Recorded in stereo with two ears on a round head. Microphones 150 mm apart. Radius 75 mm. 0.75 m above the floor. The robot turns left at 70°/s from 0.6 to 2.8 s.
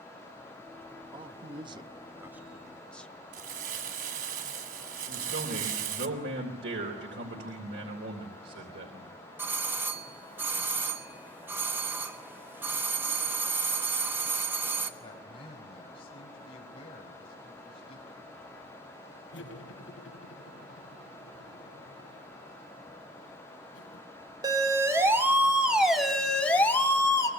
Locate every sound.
1.1 s a man speaking: 30° right (ahead or behind), 0.8 m; by 3.1 s 5° left (ahead or behind), 0.8 m
3.3 s crumpling: 50° right (ahead or behind), 1.8 m
5.1 s a man speaking: 75° right (ahead or behind), 3.5 m
9.4 s a doorbell: 15° right (ahead or behind), 1.2 m
15.0 s a man speaking: 30° left (ahead or behind), 4.5 m
19.3 s cutlery clinking: 85° left, 5.5 m
24.4 s a siren: 25° right (ahead or behind), 3 m; by 27.3 s 20° left (ahead or behind), 2.5 m